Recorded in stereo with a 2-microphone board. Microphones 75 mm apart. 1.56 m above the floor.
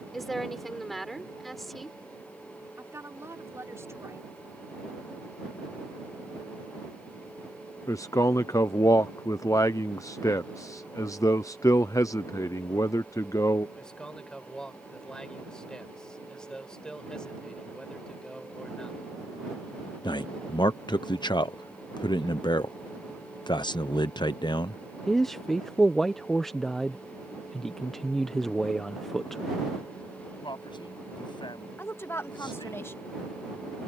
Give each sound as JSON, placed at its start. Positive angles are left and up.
{"t": 0.1, "sound": "a woman speaking", "side_deg": 0}
{"t": 2.8, "sound": "a woman speaking", "side_deg": -35}
{"t": 7.9, "sound": "a man speaking", "side_deg": 45}
{"t": 13.8, "sound": "a man speaking", "side_deg": 10}
{"t": 20.0, "sound": "a man speaking", "side_deg": 75}
{"t": 25.1, "sound": "a man speaking", "side_deg": 5}
{"t": 30.4, "sound": "a man speaking", "side_deg": 85}
{"t": 31.8, "sound": "a woman speaking", "side_deg": 35}